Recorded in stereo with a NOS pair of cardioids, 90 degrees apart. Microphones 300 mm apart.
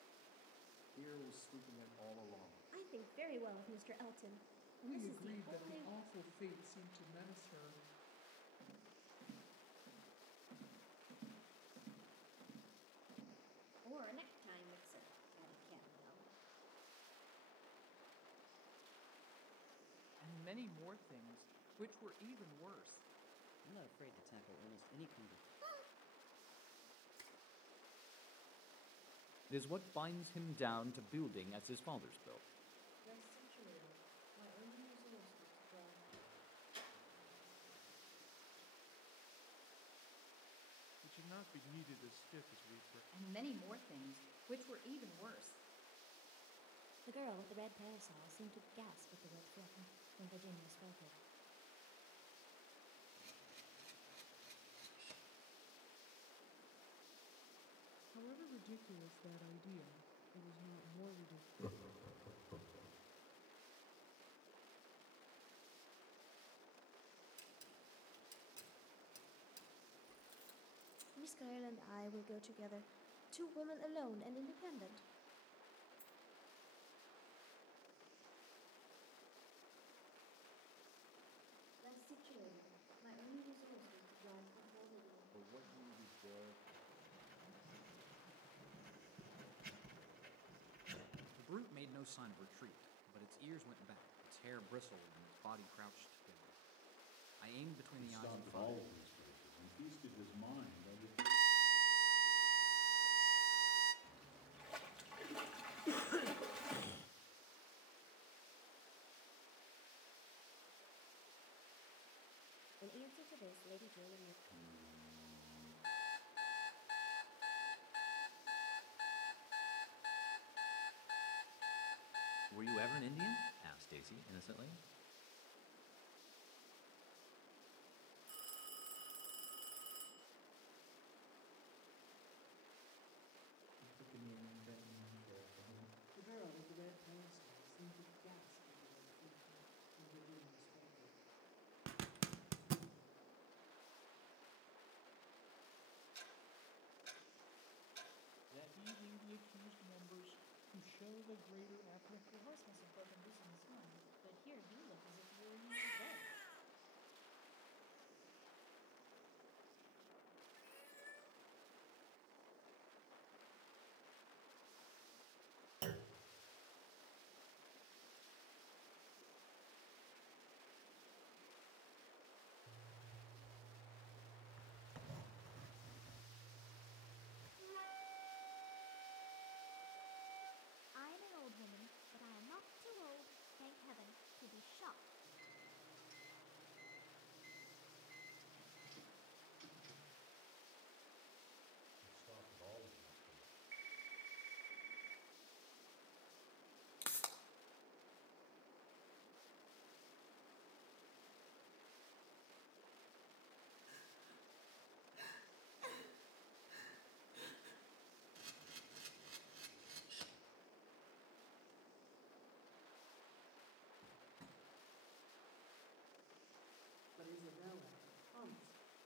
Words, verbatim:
Fear was sweeping it all along. I think very well of Mister Elton. We this agreed the that only... the awful fate seemed to menace her. Or a necktie mixer, added Camille. And many more things, which were even worse. I'm not afraid to tackle almost any kind of... It is what binds him down to building as his father's built. Last century, my only resource was to drive. It should not be kneaded as stiff as Reaper. And many more things, which were even worse. The girl with the red parasol seemed to gasp at the word threatened when Virginia spoke it. However ridiculous that idea, it was not more ridiculous. Miss Kyle and I will go together, two women alone and independent. Last situation, my only resource was to drive before the door. But what do you deserve? The brute made no sign of retreat, but its ears went back, its hair bristled, and its body crouched together. I aimed between the eyes and fired. All of these places and feasted his mind on the... In answer to this, Lady Julian looked Were you ever an Indian? Asked Stacy innocently. The girl with the red parasol seemed to gasp at the word when Virginia spoke it. That evening the accused members, who show the greater apprehension. Your horse must have broken loose in the sun, but here you look as if you were nearly dead. Woman, but I am not too old, thank heaven, to be shocked. Stop at all of But Isabella, honest,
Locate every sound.
1.0 s a man speaking: 15° left, 2 m
2.7 s a woman speaking: 30° right, 1.3 m
4.9 s a woman speaking: 40° left, 1.8 m
8.6 s a rattle: 45° right, 1.5 m
13.8 s a woman speaking: 20° right, 2 m
20.2 s a woman speaking: 5° right, 0.7 m
23.6 s a man speaking: 25° left, 0.7 m
25.6 s a squeak: 20° right, 0.9 m
27.2 s crushing: 15° right, 4 m
29.5 s a man speaking: 5° left, 0.6 m
33.0 s a woman speaking: 30° right, 3.5 m
36.1 s a sliding door: 20° right, 3 m
41.0 s a man speaking: 45° left, 0.6 m
43.1 s a woman speaking: 5° right, 1.8 m
47.1 s a woman speaking: 20° right, 1.1 m
53.1 s a camera shutter: 35° right, 2.5 m
58.1 s a woman speaking: 40° left, 0.9 m
61.6 s laughter: 10° left, 1.5 m
67.4 s a camera shutter: 15° right, 2.5 m
71.2 s a woman speaking: straight ahead, 0.9 m
76.0 s a dropped coin: 10° right, 3 m
81.8 s a woman speaking: 50° right, 3 m
85.3 s a man speaking: 30° right, 1.6 m
86.7 s writing: 35° right, 3.5 m
91.4 s a man speaking: 55° right, 0.7 m
98.0 s a man speaking: 50° left, 2 m
101.2 s a violin: 50° right, 0.7 m
104.0 s a splash: straight ahead, 2.5 m
105.9 s a cough: 10° left, 0.9 m
112.8 s a woman speaking: 30° left, 0.8 m
114.4 s singing: 10° right, 3 m
115.8 s an alarm clock: 40° left, 1.2 m
122.5 s a man speaking: 65° left, 0.8 m
128.3 s a phone ringing: 45° right, 2.5 m
133.8 s a man speaking: 65° right, 3 m
136.2 s a woman speaking: 40° left, 2 m
141.9 s a zipper: 50° right, 0.5 m
146.2 s ticking: 40° right, 3 m
148.5 s a man speaking: 20° left, 1.2 m
152.3 s a woman speaking: 25° left, 1.9 m
155.7 s a baby crying: 5° left, 2.5 m
160.6 s a cat meowing: 10° left, 0.9 m
165.8 s a clunk: 70° right, 0.9 m
172.7 s a zipper: 45° right, 3.5 m
177.6 s a flute: 45° right, 1.0 m
180.9 s a woman speaking: 65° left, 0.6 m
185.2 s a microwave: 45° right, 2.5 m
192.0 s a man speaking: 15° right, 4 m
193.7 s a phone ringing: 45° right, 2.5 m
197.0 s a pop: 10° left, 1.4 m
203.9 s crying: 25° right, 2.5 m
208.3 s a camera shutter: 50° right, 2 m
214.0 s a drawer: 15° right, 4 m
217.2 s a woman speaking: 55° right, 3.5 m